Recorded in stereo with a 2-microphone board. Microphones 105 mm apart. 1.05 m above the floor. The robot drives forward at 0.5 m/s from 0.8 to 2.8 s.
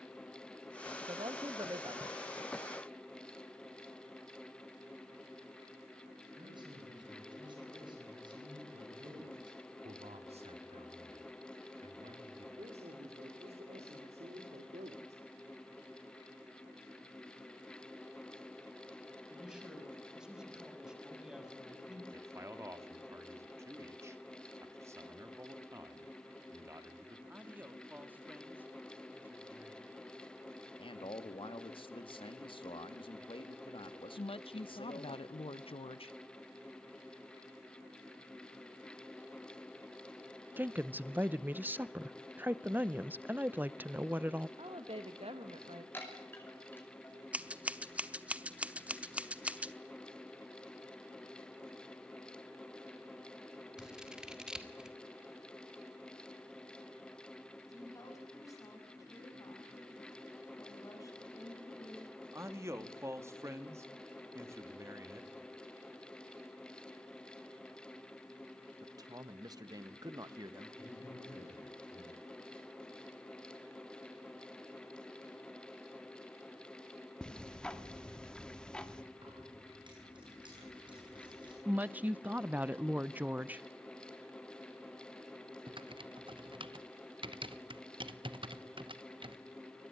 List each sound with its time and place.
1.0 s a man speaking: 50° right (ahead or behind), 1.4 m; by 2.2 s 40° right (ahead or behind), 1.8 m
6.4 s a man speaking: 45° right (ahead or behind), 6 m
9.8 s a man speaking: 90° right, 2 m
12.6 s a man speaking: 85° right, 3 m
19.3 s a man speaking: 5° right (ahead or behind), 6 m
22.1 s a man speaking: 25° right (ahead or behind), 1.8 m
27.3 s a man speaking: 15° right (ahead or behind), 2 m
30.8 s a man speaking: 55° left (ahead or behind), 1.8 m
34.2 s a woman speaking: 60° left (ahead or behind), 0.6 m
40.6 s a woman speaking: 20° right (ahead or behind), 0.6 m
44.6 s a woman speaking: 70° right (ahead or behind), 1.5 m
45.9 s a chime: 20° left (ahead or behind), 6 m
47.3 s scissors: 10° right (ahead or behind), 1.0 m
53.8 s scissors: 5° right (ahead or behind), 2 m
57.7 s a woman speaking: 30° left (ahead or behind), 7.5 m
62.3 s a man speaking: 25° right (ahead or behind), 1.8 m
68.8 s a man speaking: 35° right (ahead or behind), 1.2 m
70.8 s a man speaking: 30° left (ahead or behind), 7.5 m
77.2 s ticking: 10° left (ahead or behind), 1.7 m
79.1 s keys jangling: 45° right (ahead or behind), 10 m
81.7 s a woman speaking: 15° right (ahead or behind), 0.5 m
85.7 s typing on a keyboard: 55° right (ahead or behind), 1.0 m